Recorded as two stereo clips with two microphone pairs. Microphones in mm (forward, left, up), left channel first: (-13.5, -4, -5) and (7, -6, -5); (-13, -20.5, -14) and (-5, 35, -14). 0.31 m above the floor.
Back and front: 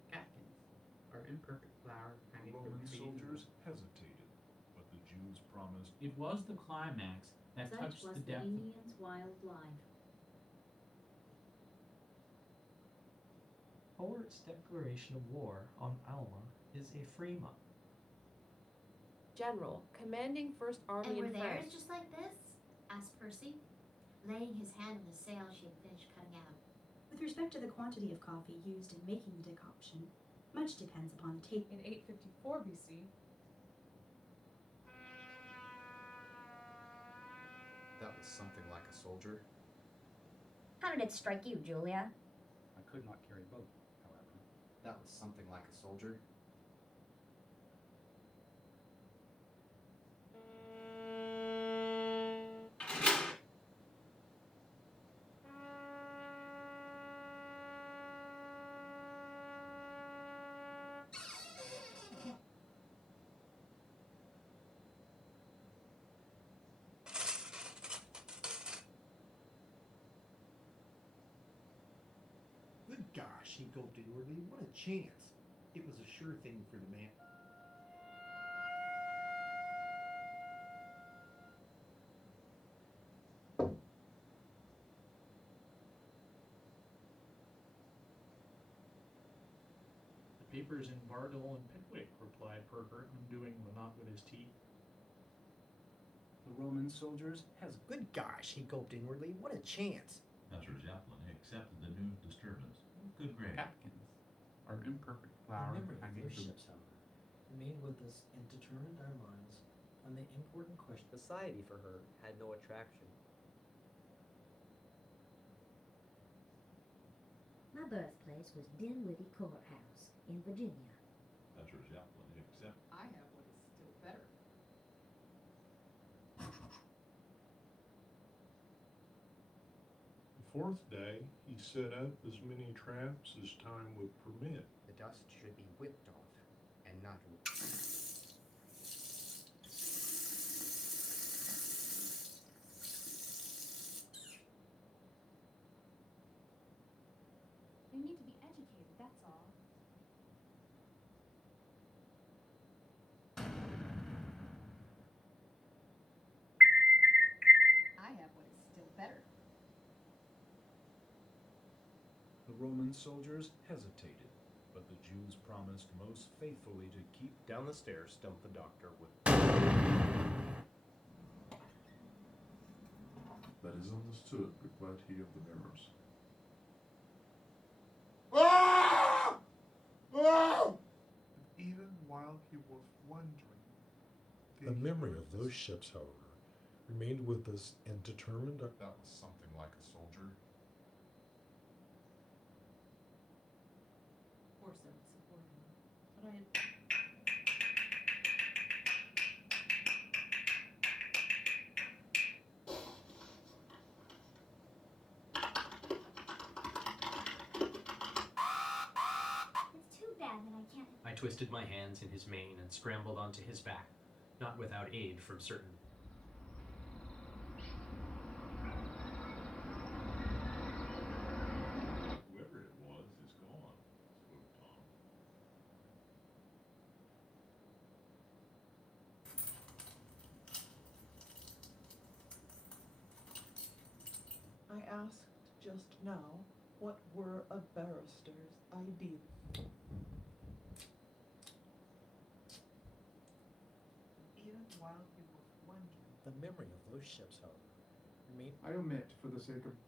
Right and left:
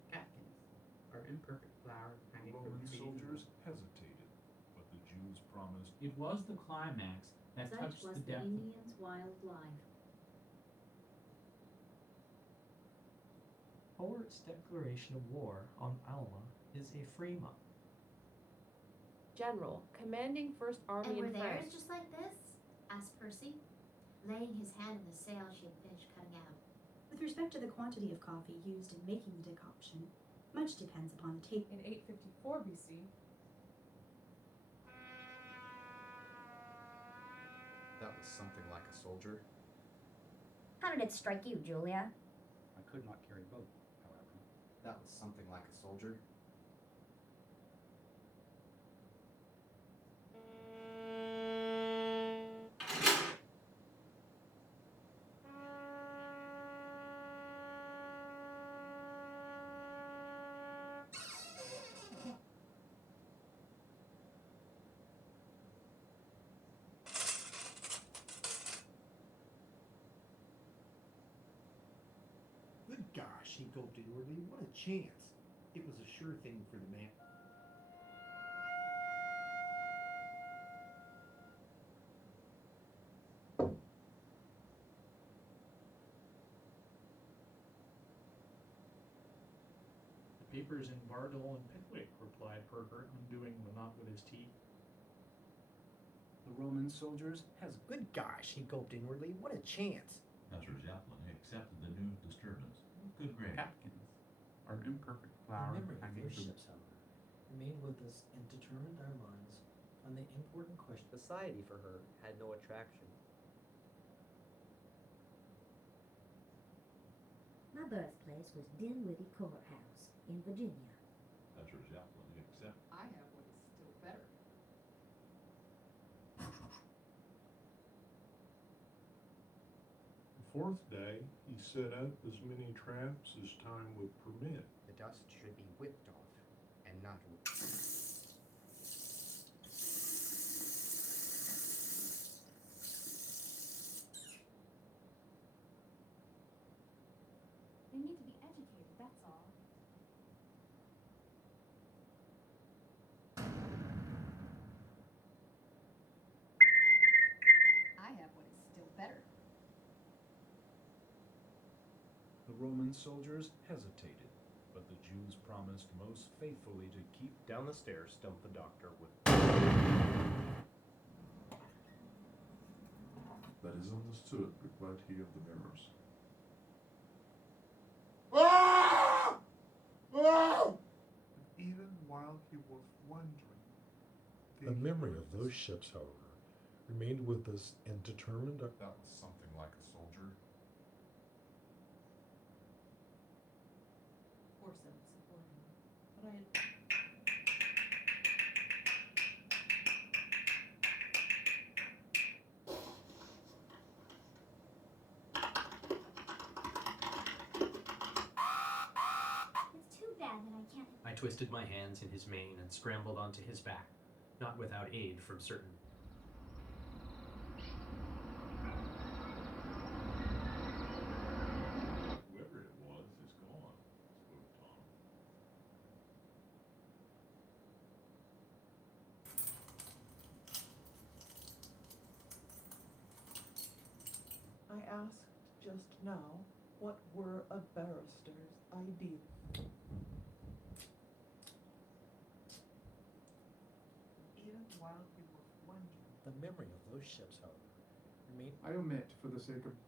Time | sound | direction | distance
0.1 | a man speaking | 75° right | 3.5 m
2.4 | a man speaking | 65° right | 1.9 m
6.0 | a man speaking | 90° right | 3 m
7.7 | a woman speaking | 150° left | 4 m
14.0 | a man speaking | 45° right | 2.5 m
19.4 | a woman speaking | 95° left | 0.9 m
21.0 | a woman speaking | 65° right | 3.5 m
27.1 | a woman speaking | 155° left | 3.5 m
31.7 | a woman speaking | 130° right | 1.2 m
34.8 | a trumpet | 150° left | 3 m
38.0 | a man speaking | 45° right | 0.9 m
40.8 | a woman speaking | 50° right | 1.5 m
42.8 | a man speaking | 155° left | 1.4 m
44.8 | a man speaking | 85° right | 1.8 m
50.3 | a violin | 165° left | 0.5 m
52.8 | a door slam | 170° left | 2.5 m
55.4 | a trumpet | 150° left | 4 m
61.1 | a cupboard door | 125° left | 3.5 m
67.1 | cutlery clinking | straight ahead | 0.6 m
72.9 | a man speaking | 40° right | 3 m
77.2 | a flute | 90° right | 2 m
83.6 | knocking | 140° right | 1.3 m
90.4 | a man speaking | 65° right | 3 m
96.5 | a man speaking | 155° left | 1.6 m
97.9 | a man speaking | 60° right | 1.0 m
100.5 | a man speaking | 60° right | 3.5 m
103.5 | a man speaking | 150° right | 1.7 m
105.6 | a man speaking | 160° left | 2 m
111.1 | a man speaking | 125° left | 1.0 m
117.7 | a woman speaking | 125° left | 3.5 m
121.5 | a man speaking | 160° left | 3.5 m
122.9 | a woman speaking | 150° left | 2.5 m
126.4 | breathing | 160° right | 1.9 m
130.4 | a man speaking | 110° right | 2 m
134.9 | a man speaking | 145° left | 1.2 m
137.4 | a running tap | 95° right | 1.4 m
144.1 | a bird | 75° right | 3.5 m
147.9 | a woman speaking | 140° right | 1.5 m
153.4 | an explosion | 105° left | 0.9 m
156.6 | an alarm | 70° right | 2 m
158.0 | a woman speaking | 40° right | 2 m
162.5 | a man speaking | 135° left | 1.2 m
167.5 | a man speaking | 105° right | 0.9 m
169.3 | an explosion | 25° right | 0.8 m
171.1 | a squeak | 150° right | 1.0 m
173.6 | a man speaking | 140° left | 3 m
178.3 | a scream | 145° left | 2.5 m
181.4 | a man speaking | 70° right | 1.7 m
184.7 | a man speaking | 115° left | 0.9 m
188.8 | a man speaking | 130° right | 2 m
194.6 | a woman speaking | 80° right | 3.5 m
196.5 | a clap | 125° left | 3.5 m
202.7 | typing on a keyboard | 130° left | 3.5 m
208.4 | an alarm | 100° right | 1.3 m
209.7 | a woman speaking | 160° left | 3 m
211.0 | a man speaking | 65° right | 2.5 m
215.8 | a bird | straight behind | 1.7 m
222.3 | a man speaking | 150° left | 3.5 m
229.2 | keys jangling | 165° left | 1.8 m
234.7 | a woman speaking | 90° right | 1.0 m
239.3 | chewing | 80° right | 1.7 m
244.2 | a man speaking | 70° right | 2 m
246.2 | a man speaking | 150° right | 0.9 m
248.6 | a man speaking | 175° left | 2.0 m